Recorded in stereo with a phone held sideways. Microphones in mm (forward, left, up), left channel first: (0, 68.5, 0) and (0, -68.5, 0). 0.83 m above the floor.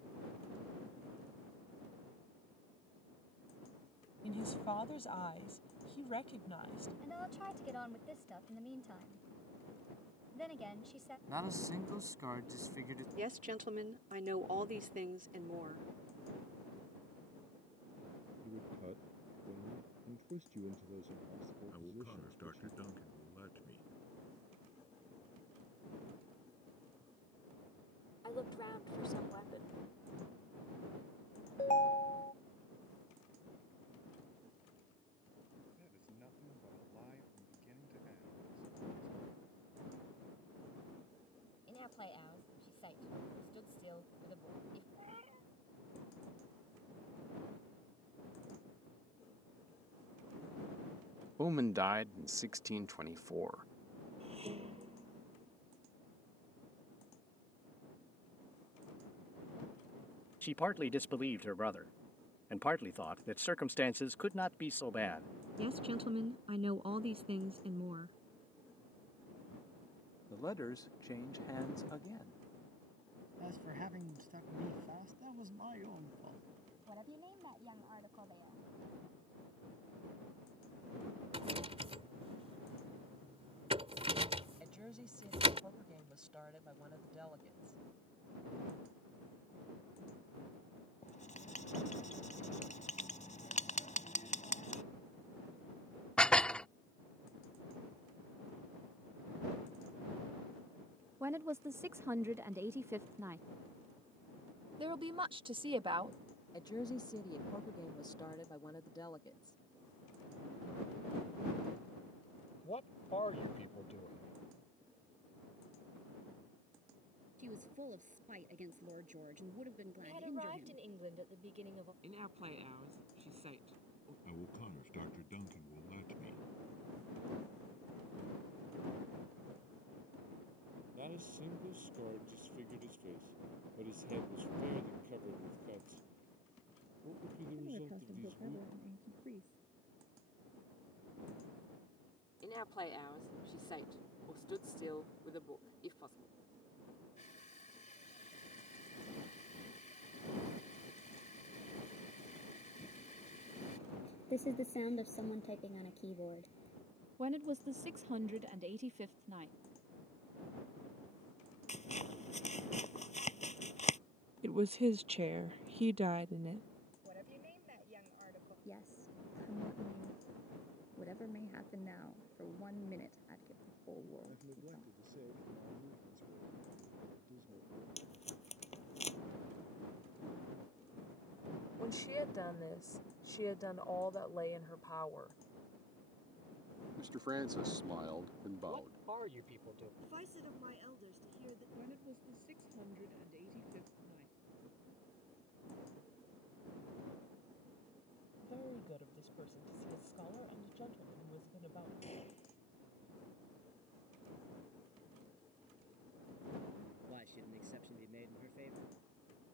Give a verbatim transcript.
In his father's eyes, he recognized. And I'll try to get on with this stuff in the meantime. Then again, she said... Not a single scar disfigured it. Yes, gentlemen, I know all these things and more. He would cut, bend, and twist you into those impossible I will positions. Come as Doctor Duncan will let me. I looked round for some weapon. That is nothing but a lie from beginning to end. In our play hours, she sat, stood still with a book. If Bowman died in sixteen twenty-four. She partly disbelieved her brother, and partly thought that circumstances could not be so bad. Yes, gentlemen, I know all these things and more. The letters change hands again. As for having stuck me fast, that was my own fault. What have you named that young article there? At Jersey City, a poker game was started by one of the delegates. When it was the six hundred eighty-fifth night. There will be much to see about. At Jersey City, a poker game was started by one of the delegates. What are you people doing? He was full of spite against Lord George and would have been glad to injure him. He had arrived in England at the beginning of... In our play hours, she said... I will come if Doctor Duncan will let me. Not a single scar disfigured his face, but his head was fairly covered with cuts. What would be the result of these wounds? In our play hours, she sat, or stood still with a book, if possible. This is the sound of someone typing on a keyboard. When it was the six hundred eighty-fifth night. It was his chair. He died in it. What have you named that young article? Yes, I'm not named. Whatever may happen now, for one minute, I'd give the whole world I've to keep going. To say everything I knew this way. When she had done this, she had done all that lay in her power. Mister Francis smiled and bowed. What are you people doing? Suffice it of my elders to hear that when it was the six hundred eighty-fifth night. Very good of this person to see a scholar and a gentleman who has been about. Why should an exception be made in her favor?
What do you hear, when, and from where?
4.2 s a woman speaking: 45° left (ahead or behind)
7.0 s a woman speaking: 5° left (ahead or behind)
11.3 s a man speaking: 25° right (ahead or behind)
13.2 s a woman speaking: 75° right (ahead or behind)
18.4 s a man speaking: 60° right (ahead or behind)
21.7 s a man speaking: 15° left (ahead or behind)
28.2 s a woman speaking: 35° left (ahead or behind)
31.6 s a ringtone: 75° left (ahead or behind)
35.8 s a man speaking: 10° right (ahead or behind)
41.7 s a woman speaking: 40° left (ahead or behind)
45.0 s a cat meowing: 50° right (ahead or behind)
51.4 s a man speaking: 25° right (ahead or behind)
54.2 s dishes clattering: 45° right (ahead or behind)
60.4 s a man speaking: 15° left (ahead or behind)
65.6 s a woman speaking: 45° right (ahead or behind)
70.3 s a man speaking: 25° left (ahead or behind)
73.4 s a man speaking: 85° right
76.9 s a woman speaking: 35° right (ahead or behind)
81.3 s a rattle: 45° right (ahead or behind)
84.6 s a woman speaking: 5° right (ahead or behind)
91.0 s writing: 60° left (ahead or behind)
96.2 s dishes clattering: 10° left (ahead or behind)
101.2 s a woman speaking: 20° right (ahead or behind)
104.8 s a woman speaking: 40° right (ahead or behind)
106.5 s a woman speaking: 30° left (ahead or behind)
112.6 s a man speaking: 55° left (ahead or behind)
117.4 s a woman speaking: 70° right (ahead or behind)
120.0 s a woman speaking: 60° right (ahead or behind)
122.0 s a woman speaking: 50° right (ahead or behind)
124.2 s a man speaking: 80° left
130.9 s a man speaking: 90° right
137.6 s a woman speaking: 70° right (ahead or behind)
142.4 s a woman speaking: 35° left (ahead or behind)
147.2 s crushing: 65° left (ahead or behind)
152.8 s typing on a keyboard: 50° left (ahead or behind)
157.2 s a woman speaking: 60° right (ahead or behind)
161.7 s scissors: 55° left (ahead or behind)
164.4 s a woman speaking: 50° right (ahead or behind)
167.0 s a woman speaking: 80° right
168.7 s a woman speaking: 20° left (ahead or behind)
174.2 s a man speaking: 80° right
178.0 s tape being pulled: 55° left (ahead or behind)
181.8 s a woman speaking: 25° left (ahead or behind)
187.0 s a man speaking: 30° right (ahead or behind)
188.7 s a man speaking: 60° right (ahead or behind)
190.0 s a woman speaking: 55° right (ahead or behind)
191.8 s a woman speaking: 80° right
198.4 s a woman speaking: 50° left (ahead or behind)
202.0 s a gunshot: 50° left (ahead or behind)
207.1 s a man speaking: 75° right (ahead or behind)